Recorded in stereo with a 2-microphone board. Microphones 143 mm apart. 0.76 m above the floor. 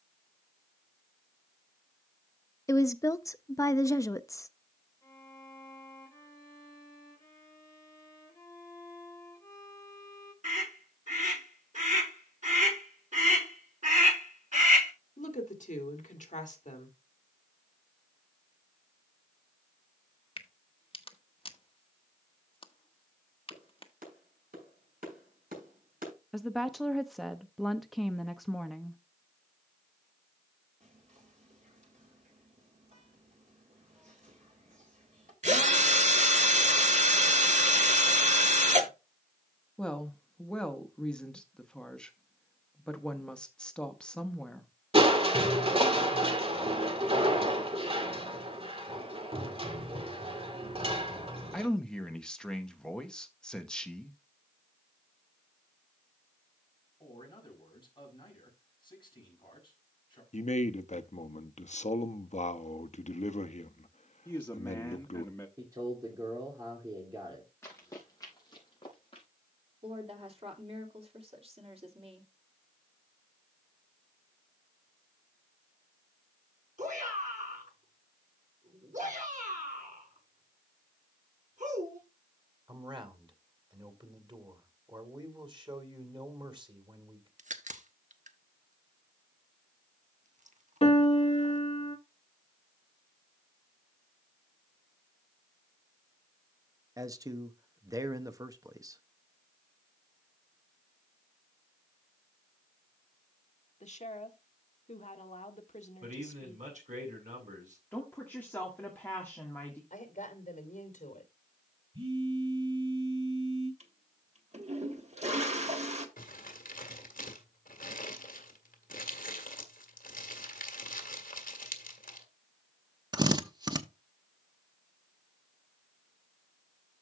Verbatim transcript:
It was built by the Jesuits. Look at the two and contrast them. As the bachelor had said, Blunt came the next morning. Well, well, reasoned Defarge, but one must stop somewhere. I don't hear any strange voice, said she. Or, in other words, of Niter, sixteen parts. He made at that moment a solemn vow to deliver him. He is a man and a met. He told the girl how he had got it. Lord, thou hast wrought miracles for such sinners as me. Come round and open the door, or we will show you no mercy when we... As to there in the first place. The sheriff, who had allowed the prisoner but to even speak. In much greater numbers. Don't put yourself in a passion, my dear. I had gotten them immune to it.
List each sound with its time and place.
2.7 s a woman speaking: 20° left (ahead or behind), 0.5 m
5.0 s a violin: 25° left (ahead or behind), 3.5 m
10.4 s a scream: 60° right (ahead or behind), 7 m
15.2 s a woman speaking: 55° left (ahead or behind), 2.5 m
20.4 s a crack: 35° left (ahead or behind), 1.1 m
23.5 s a clap: 80° right, 6 m
26.3 s a woman speaking: centre (ahead or behind), 0.6 m
30.8 s whispering: 55° right (ahead or behind), 2 m
35.4 s a drill: 55° right (ahead or behind), 1.4 m
39.8 s a woman speaking: 5° left (ahead or behind), 1.0 m
44.9 s crushing: 40° right (ahead or behind), 1.8 m
51.5 s a man speaking: 5° left (ahead or behind), 1.0 m
57.0 s a man speaking: 35° left (ahead or behind), 5 m
60.3 s a man speaking: 55° left (ahead or behind), 0.8 m
64.2 s a man speaking: 15° left (ahead or behind), 0.9 m
65.6 s a man speaking: 25° right (ahead or behind), 2.5 m
67.6 s running footsteps: 20° left (ahead or behind), 4.5 m; by 69.3 s 40° left (ahead or behind), 4 m
69.8 s a woman speaking: 45° right (ahead or behind), 2.5 m
76.8 s a shout: 60° right (ahead or behind), 7 m
82.7 s a man speaking: 35° right (ahead or behind), 2 m
87.4 s a crack: 60° right (ahead or behind), 1.0 m
90.8 s a piano: 40° left (ahead or behind), 1.6 m
97.0 s a man speaking: 25° right (ahead or behind), 0.8 m
103.8 s a woman speaking: 55° left (ahead or behind), 1.4 m
106.0 s a man speaking: 60° right (ahead or behind), 6 m
107.9 s a woman speaking: 15° left (ahead or behind), 1.9 m
109.9 s a woman speaking: 60° left (ahead or behind), 2.5 m
111.9 s a phone buzzing: 40° right (ahead or behind), 4 m
113.8 s a toilet flushing: 50° right (ahead or behind), 1.3 m
116.2 s crumpling: 70° left (ahead or behind), 1.8 m
123.1 s a drill: 30° right (ahead or behind), 0.8 m